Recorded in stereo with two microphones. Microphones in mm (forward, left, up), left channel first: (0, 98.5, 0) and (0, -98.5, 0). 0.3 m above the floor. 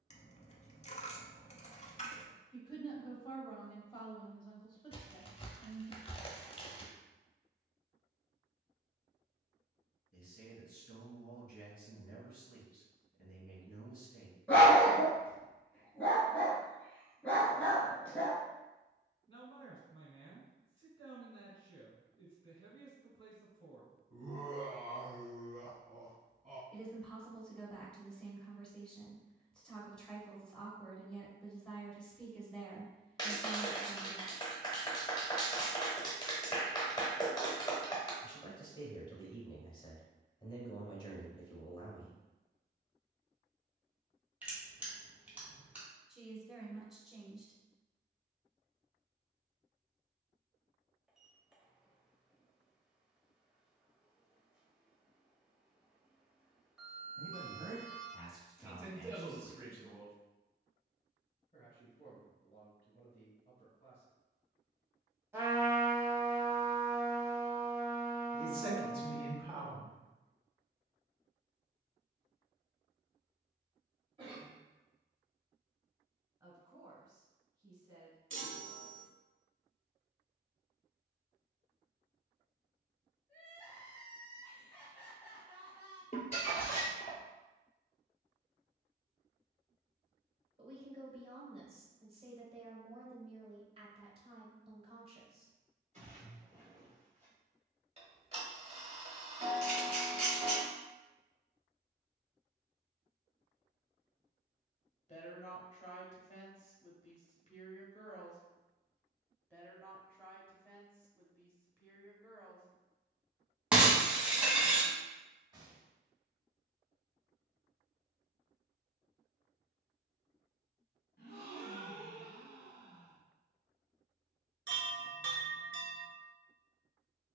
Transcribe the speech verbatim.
He could not go far wrong in following his uncle's footsteps, and he... They say that Stonewall Jackson never sleeps, and they make no mistake. Now rest, my man. Sit down in that chair. It's the heaviest the place affords. It is impossible to go back to the same conversation. To talk of trifles is awkward, and yet the desire to speak is there, and so much so is... I should like to stay here till the evening, I said, and then go on my journey, if you will allow me. She is very much changed. Anybody hurt? Asked Tom It's a anxiously. Devil's Ritual. Perhaps you formerly belonged to one of the upper classes. He seconds me in power. Of course, he said. But we can go beyond this and say that they are more than merely, at that time, unconscious. Better not try to fence with these superior girls. Better not try to fence with these superior girls.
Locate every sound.
0.1 s a dropped coin: 35° left (ahead or behind), 0.5 m
2.5 s a woman speaking: 25° left (ahead or behind), 1.0 m
4.9 s a crack: 25° left (ahead or behind), 0.6 m
10.1 s a man speaking: 45° left (ahead or behind), 1.9 m
14.5 s a dog barking: 5° left (ahead or behind), 1.2 m
19.3 s a man speaking: 25° left (ahead or behind), 1.3 m
24.1 s laughter: 35° right (ahead or behind), 2.0 m
26.7 s a woman speaking: 5° left (ahead or behind), 1.0 m
33.2 s a clap: 20° left (ahead or behind), 0.8 m
38.2 s a man speaking: 25° left (ahead or behind), 1.0 m
44.4 s crushing: 10° right (ahead or behind), 1.2 m
46.1 s a woman speaking: centre (ahead or behind), 1.0 m
51.1 s a sliding door: 5° right (ahead or behind), 0.7 m
57.2 s a man speaking: centre (ahead or behind), 1.4 m
58.6 s a man speaking: 15° right (ahead or behind), 1.8 m
61.5 s a man speaking: 35° left (ahead or behind), 1.4 m
65.3 s a trumpet: 15° right (ahead or behind), 1.1 m
68.3 s a man speaking: 25° right (ahead or behind), 1.6 m
74.2 s a cough: 25° right (ahead or behind), 1.2 m
76.4 s a woman speaking: 20° right (ahead or behind), 1.3 m
78.3 s a chime: 85° right, 0.6 m
83.3 s crying: 10° left (ahead or behind), 1.4 m
86.1 s crumpling: 35° left (ahead or behind), 1.9 m
90.6 s a woman speaking: 30° right (ahead or behind), 1.2 m
95.9 s a splash: 40° right (ahead or behind), 1.9 m
98.0 s ticking: 30° right (ahead or behind), 0.8 m
99.6 s a camera shutter: 50° right (ahead or behind), 1.4 m
105.1 s a woman speaking: 35° left (ahead or behind), 1.1 m
109.5 s a woman speaking: 15° right (ahead or behind), 0.9 m
113.7 s breaking glass: 5° right (ahead or behind), 0.9 m
115.5 s a gunshot: 20° right (ahead or behind), 1.3 m
121.2 s a gasp: 55° left (ahead or behind), 1.1 m
124.7 s a chime: 65° right (ahead or behind), 1.0 m